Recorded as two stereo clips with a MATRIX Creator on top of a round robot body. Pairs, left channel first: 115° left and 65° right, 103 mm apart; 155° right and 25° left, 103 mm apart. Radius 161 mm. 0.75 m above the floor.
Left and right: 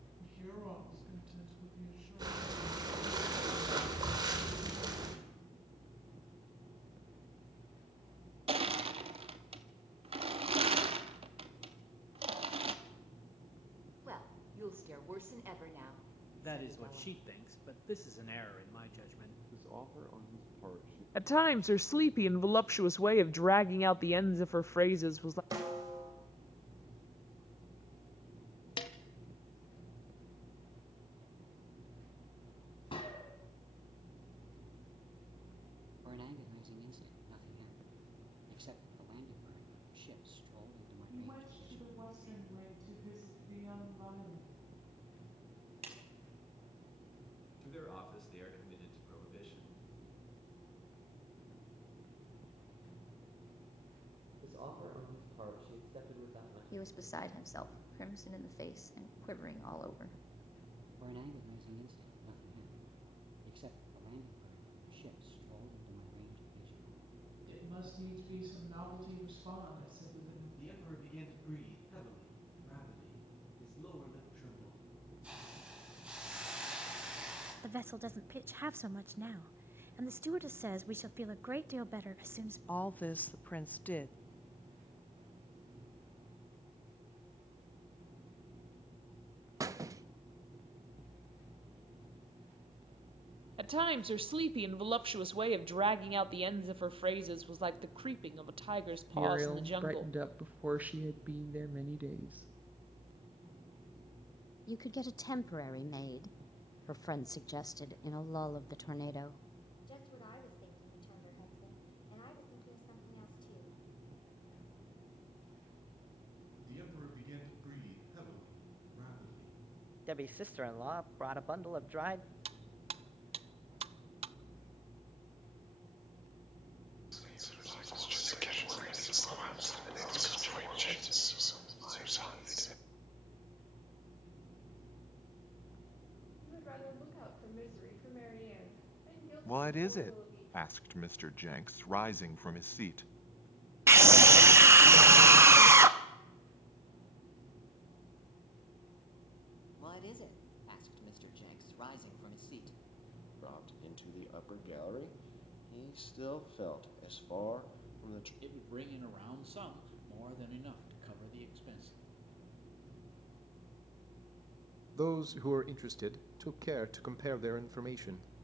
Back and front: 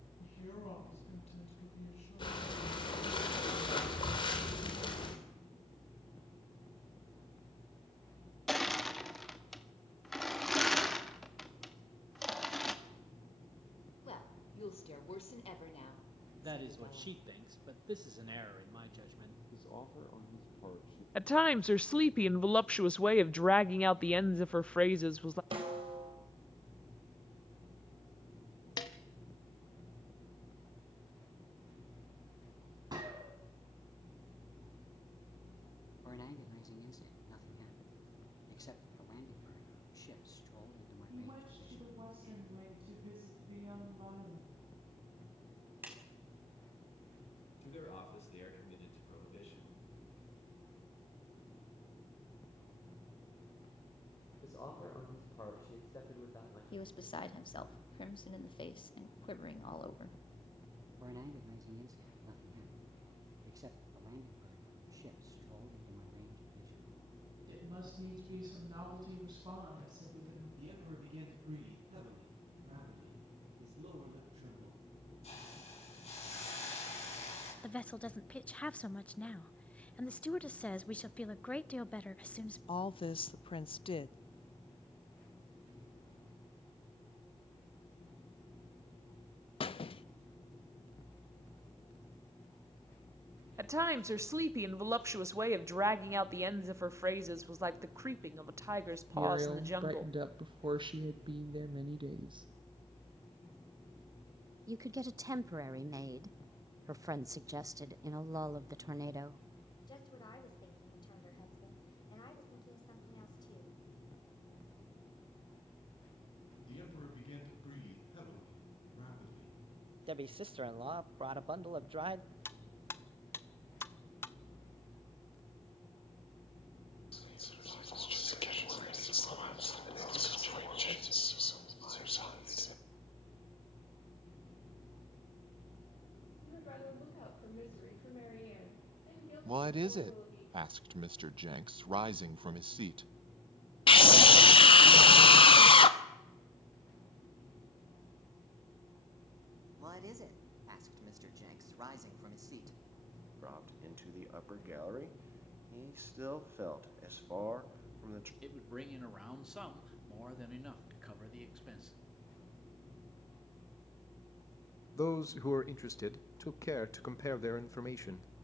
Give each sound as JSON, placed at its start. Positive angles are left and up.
{"t": 0.2, "sound": "a woman speaking", "azimuth_deg": -150, "distance_m": 7.5}
{"t": 2.2, "sound": "breathing", "azimuth_deg": -120, "distance_m": 3.5}
{"t": 8.5, "sound": "crushing", "azimuth_deg": -70, "distance_m": 2.0}
{"t": 14.1, "sound": "a woman speaking", "azimuth_deg": -135, "distance_m": 3.5}
{"t": 16.4, "sound": "a man speaking", "azimuth_deg": 55, "distance_m": 1.7}
{"t": 19.5, "sound": "a man speaking", "azimuth_deg": -140, "distance_m": 1.6}
{"t": 21.1, "sound": "a woman speaking", "azimuth_deg": 135, "distance_m": 0.5}
{"t": 25.5, "sound": "a snare drum", "azimuth_deg": -10, "distance_m": 5.0}
{"t": 28.8, "sound": "a snare drum", "azimuth_deg": 155, "distance_m": 0.9}
{"t": 32.9, "sound": "a gunshot", "azimuth_deg": 75, "distance_m": 5.0}
{"t": 36.0, "sound": "a man speaking", "azimuth_deg": -105, "distance_m": 1.8}
{"t": 41.1, "sound": "a woman speaking", "azimuth_deg": -15, "distance_m": 7.0}
{"t": 45.8, "sound": "a clap", "azimuth_deg": -50, "distance_m": 5.5}
{"t": 47.6, "sound": "a man speaking", "azimuth_deg": -160, "distance_m": 8.5}
{"t": 54.4, "sound": "a man speaking", "azimuth_deg": -100, "distance_m": 4.0}
{"t": 56.7, "sound": "a woman speaking", "azimuth_deg": 170, "distance_m": 1.9}
{"t": 61.0, "sound": "a man speaking", "azimuth_deg": -35, "distance_m": 1.7}
{"t": 67.5, "sound": "a woman speaking", "azimuth_deg": -25, "distance_m": 8.5}
{"t": 70.6, "sound": "a man speaking", "azimuth_deg": 35, "distance_m": 10.0}
{"t": 75.2, "sound": "a hiss", "azimuth_deg": -150, "distance_m": 8.5}
{"t": 77.6, "sound": "a woman speaking", "azimuth_deg": -95, "distance_m": 0.9}
{"t": 82.7, "sound": "a woman speaking", "azimuth_deg": -175, "distance_m": 0.7}
{"t": 89.6, "sound": "a squeak", "azimuth_deg": -125, "distance_m": 0.6}
{"t": 93.6, "sound": "a woman speaking", "azimuth_deg": -40, "distance_m": 1.3}
{"t": 99.1, "sound": "a woman speaking", "azimuth_deg": 5, "distance_m": 1.3}
{"t": 104.7, "sound": "a woman speaking", "azimuth_deg": 70, "distance_m": 1.0}
{"t": 109.9, "sound": "a woman speaking", "azimuth_deg": 155, "distance_m": 4.5}
{"t": 116.7, "sound": "a man speaking", "azimuth_deg": -120, "distance_m": 10.0}
{"t": 120.1, "sound": "a man speaking", "azimuth_deg": 5, "distance_m": 0.8}
{"t": 122.5, "sound": "cutlery clinking", "azimuth_deg": -90, "distance_m": 0.5}
{"t": 127.1, "sound": "whispering", "azimuth_deg": -155, "distance_m": 1.9}
{"t": 136.4, "sound": "a woman speaking", "azimuth_deg": 180, "distance_m": 5.0}
{"t": 139.4, "sound": "a man speaking", "azimuth_deg": 45, "distance_m": 0.6}
{"t": 143.9, "sound": "a scream", "azimuth_deg": -130, "distance_m": 1.6}
{"t": 149.8, "sound": "a man speaking", "azimuth_deg": 75, "distance_m": 2.0}
{"t": 153.4, "sound": "a man speaking", "azimuth_deg": 90, "distance_m": 2.0}
{"t": 158.4, "sound": "a man speaking", "azimuth_deg": -60, "distance_m": 2.5}
{"t": 165.0, "sound": "a man speaking", "azimuth_deg": -110, "distance_m": 1.1}